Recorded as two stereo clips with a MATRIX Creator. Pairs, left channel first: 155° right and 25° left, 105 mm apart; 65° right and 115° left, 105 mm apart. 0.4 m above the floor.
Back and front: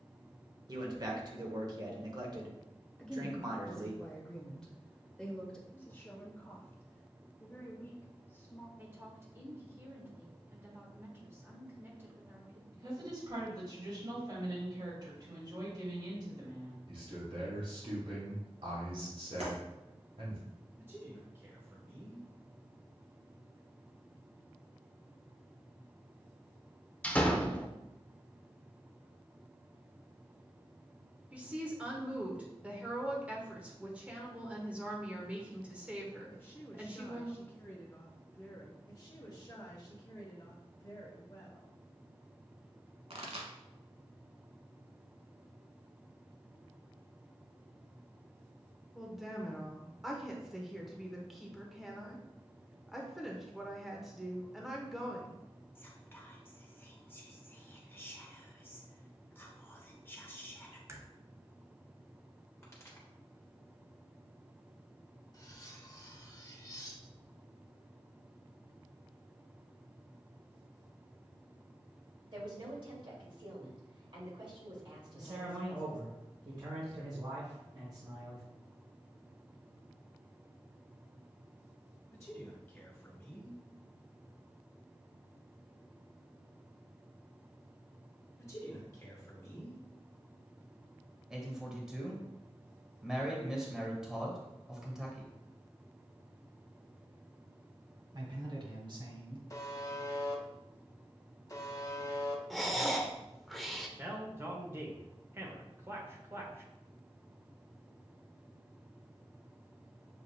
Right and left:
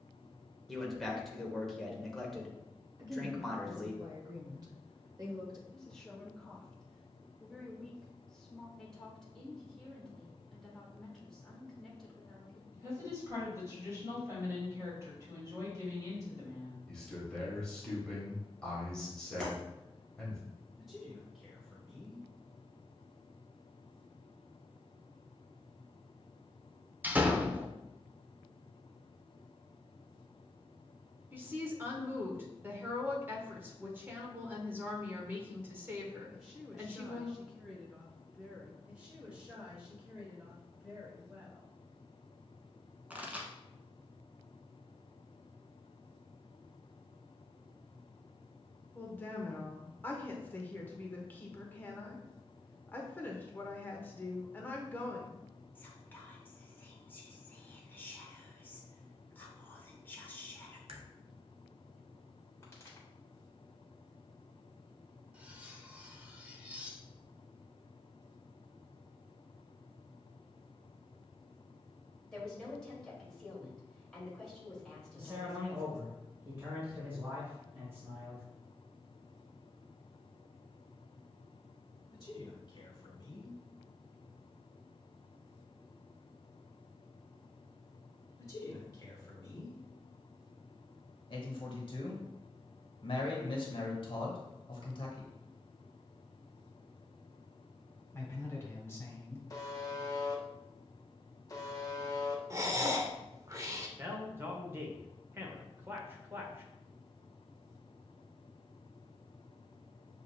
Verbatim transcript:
He went back to the work he had neglected. Again, Drink moderately. By agreement. They looked. Missus Sherwood coughed. They're very weak, small. They talked incoherently and about matters unconnected with our kid. Because it is part of the traditional feminine character to enjoy giving in to the man. He stood there, stooping, eyes set, and. But you didn't care for me. She sees unmoved the heroic efforts which Hannibal and his army are making to save her. If she was and shy, she, will... she carried it off very. If she was shy, she carried it off very well. Well, damn it all. I can't stay here to be the keeper, can I? I've finished what I had to do, and I'm going. Sometimes the things you see in the shadows are more than just shadow. There was no attempt at concealment, and the question was asked. The ceremony over. He turned to his wife and smiled. But you didn't care for me. But you didn't care for me. eighteen forty-two. Married Miss Mary Todd of Kentucky. I patted him, saying, Del, dong, ding. Hammer, clash, clash.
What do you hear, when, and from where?
0.7 s a man speaking: 20° left, 1.0 m
3.0 s a woman speaking: 125° left, 1.1 m
5.7 s a woman speaking: 140° right, 0.9 m
8.8 s a woman speaking: 10° left, 1.0 m
12.7 s a woman speaking: 60° left, 2 m
16.9 s a man speaking: 15° left, 1.5 m
19.4 s breaking glass: 20° left, 2.5 m
20.8 s a man speaking: 25° left, 1.2 m
27.0 s a door slam: 150° left, 0.5 m
31.3 s a woman speaking: 80° left, 0.9 m
36.3 s a woman speaking: 170° right, 0.8 m
38.9 s a woman speaking: 175° right, 1.2 m
43.1 s a pop: 40° left, 0.8 m
49.0 s a woman speaking: 60° right, 0.7 m
55.8 s whispering: 115° right, 0.9 m
60.9 s a crack: 85° left, 0.7 m
62.6 s a pop: 110° right, 1.3 m
65.3 s cutlery clinking: straight behind, 0.7 m
72.3 s a woman speaking: 15° left, 2.0 m
75.1 s a man speaking: 55° left, 1.3 m
82.1 s a man speaking: 95° right, 1.7 m
88.4 s a man speaking: 105° right, 1.5 m
91.3 s a man speaking: 60° right, 1.3 m
98.1 s a man speaking: 5° right, 1.6 m
99.5 s a buzzer: 110° right, 0.7 m
102.5 s breathing: 110° left, 0.5 m
104.0 s a man speaking: 65° left, 0.9 m